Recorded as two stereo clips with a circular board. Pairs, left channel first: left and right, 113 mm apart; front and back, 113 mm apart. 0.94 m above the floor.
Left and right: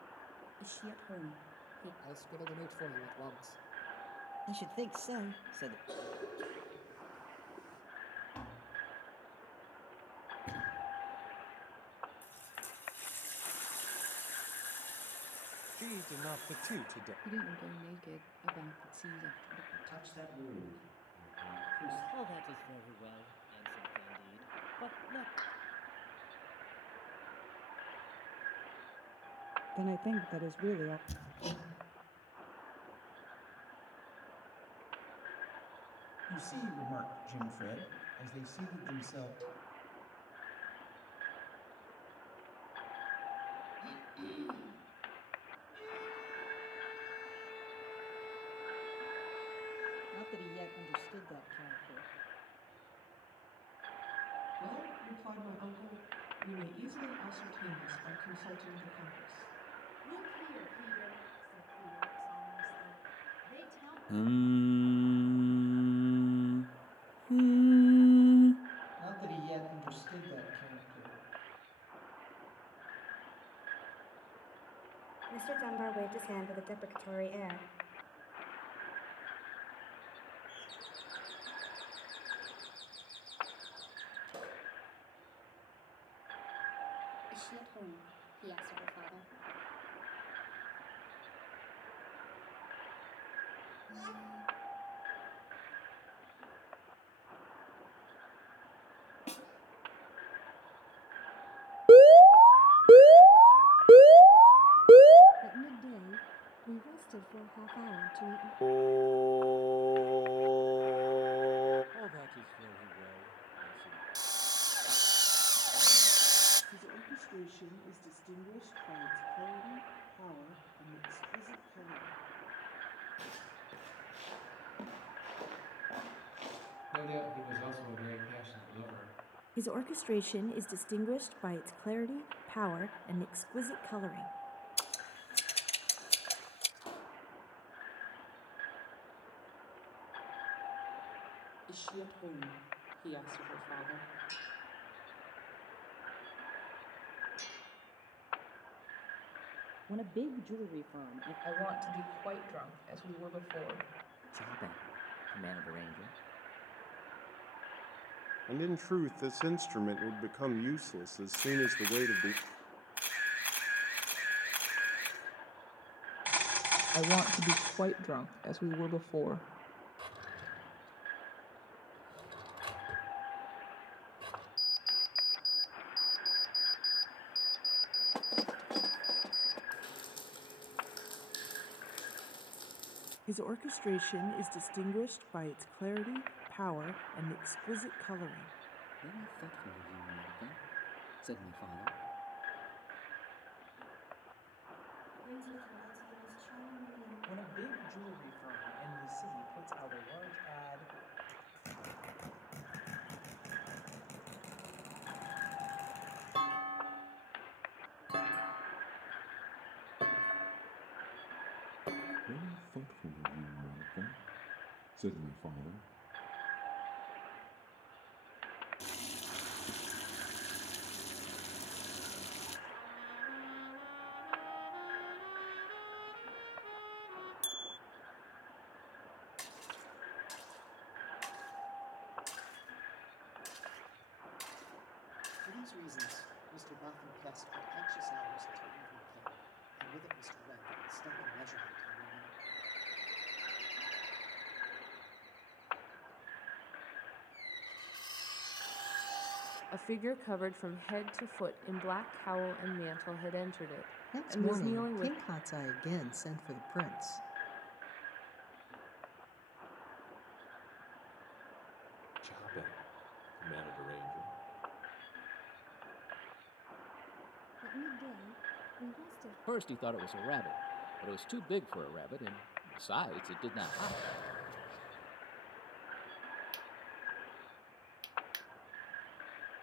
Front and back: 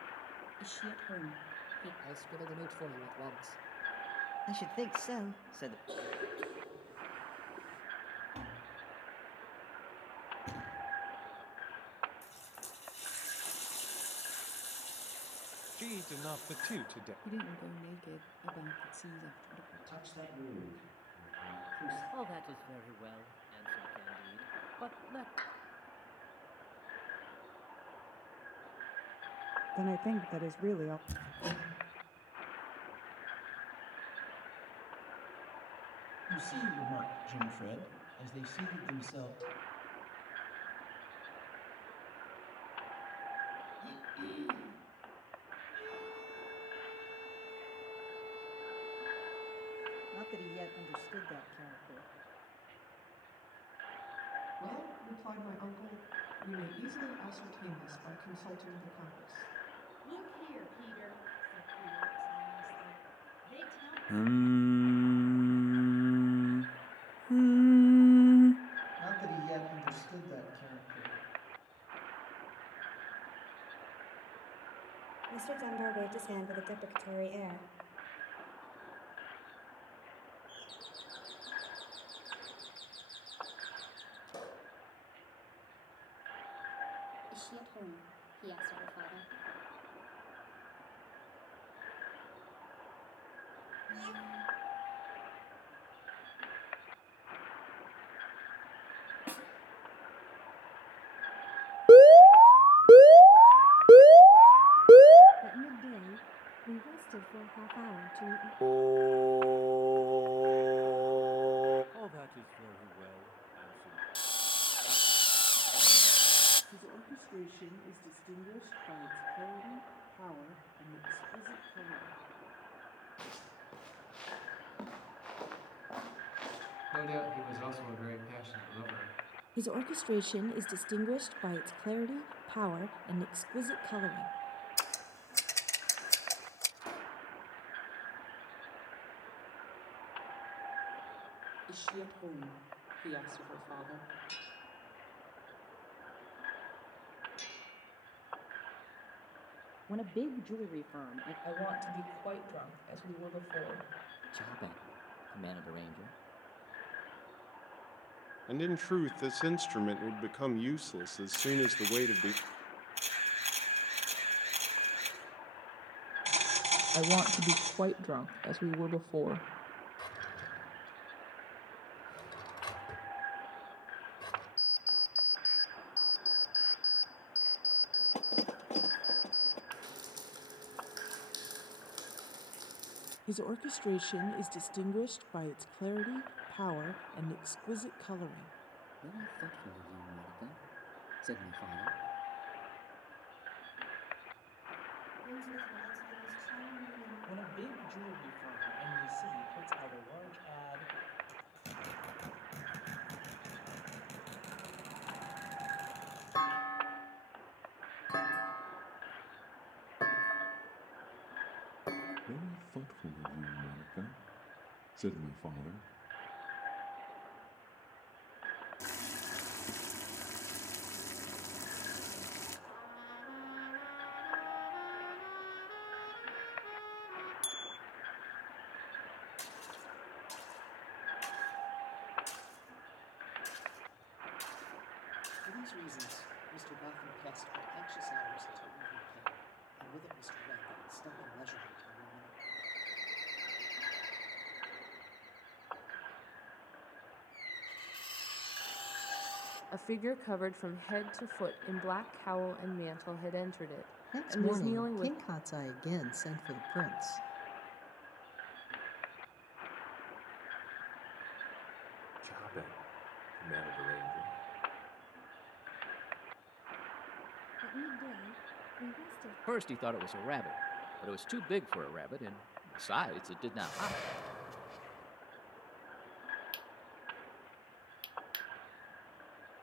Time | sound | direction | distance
0.6 | a woman speaking | 20° right | 1.3 m
2.0 | a man speaking | 135° left | 1.3 m
4.5 | a man speaking | 80° right | 0.9 m
5.9 | a cough | 155° left | 3 m
8.3 | tapping | 170° left | 4 m
10.5 | a thud | 15° right | 5 m
12.2 | a running tap | 15° left | 4.5 m
15.8 | a man speaking | 120° right | 0.6 m
17.2 | a woman speaking | 10° right | 0.9 m
19.7 | a man speaking | 130° right | 9 m
22.1 | a man speaking | 105° left | 0.9 m
25.4 | a clap | 35° left | 7 m
29.8 | a woman speaking | 115° right | 0.6 m
31.1 | hammering | 70° left | 1.7 m
36.3 | a woman speaking | 25° left | 6 m
39.4 | a cowbell | 45° right | 1.3 m
43.8 | throat clearing | 170° right | 8 m
45.7 | a violin | 175° right | 4 m
50.1 | a man speaking | 115° left | 1.4 m
54.6 | a woman speaking | 50° right | 7 m
60.0 | a woman speaking | 25° right | 8.5 m
64.1 | singing | 70° left | 0.9 m
69.0 | a man speaking | 60° right | 7 m
75.3 | a woman speaking | 170° left | 3.5 m
80.5 | a doorbell | 45° left | 5 m
84.3 | a pop | 50° right | 1.4 m
87.3 | a woman speaking | 135° right | 2.5 m
93.9 | a child speaking | 145° right | 6 m
99.3 | a snare drum | 105° left | 3 m
101.9 | an alarm | 130° right | 0.5 m
105.4 | a woman speaking | 70° left | 1.1 m
108.6 | singing | 135° left | 0.5 m
111.9 | a man speaking | 110° right | 0.9 m
114.2 | a drill | 35° right | 0.6 m
116.7 | a woman speaking | 75° left | 2.0 m
123.2 | footsteps | 80° right | 7 m
126.9 | a man speaking | 90° right | 9 m
129.6 | a woman speaking | 155° left | 0.8 m
134.8 | scissors | 65° left | 0.8 m
136.8 | a pop | 55° left | 2.5 m
141.7 | a woman speaking | 135° left | 3 m
144.3 | a bell | 25° right | 8 m
149.9 | a woman speaking | 80° right | 1.1 m
151.4 | a woman speaking | 10° right | 4 m
154.3 | a man speaking | 25° left | 1.1 m
158.5 | a man speaking | 90° right | 0.6 m
161.3 | a camera shutter | 165° right | 5 m
166.9 | a woman speaking | 140° left | 0.6 m
170.0 | a drawer | 50° right | 2 m
174.6 | an alarm clock | straight ahead | 0.7 m
179.7 | dripping | 130° left | 1.1 m
183.3 | a woman speaking | 20° left | 0.5 m
189.0 | a man speaking | 130° left | 1.4 m
195.1 | a woman speaking | 60° right | 6.5 m
197.3 | a woman speaking | 25° left | 4 m
201.3 | a zipper | 20° left | 4 m
206.3 | a clunk | 55° right | 2 m
212.3 | a man speaking | 90° right | 1.2 m
218.8 | boiling | 65° left | 1.5 m
222.7 | a trumpet | 50° right | 4 m
227.4 | a bell | 95° right | 0.5 m
229.4 | a splash | 5° right | 9 m
235.5 | a man speaking | 35° right | 2 m
242.4 | a bird | 60° left | 3.5 m
247.7 | cutlery clinking | 40° left | 1.3 m
249.7 | a woman speaking | 45° left | 0.8 m
254.1 | a woman speaking | 45° left | 0.9 m
262.2 | a man speaking | 110° left | 2.5 m
267.6 | a woman speaking | 35° right | 1.7 m
269.5 | a man speaking | 85° left | 0.6 m
273.6 | a whoosh | 90° left | 0.9 m
276.5 | cutlery clinking | 140° right | 0.5 m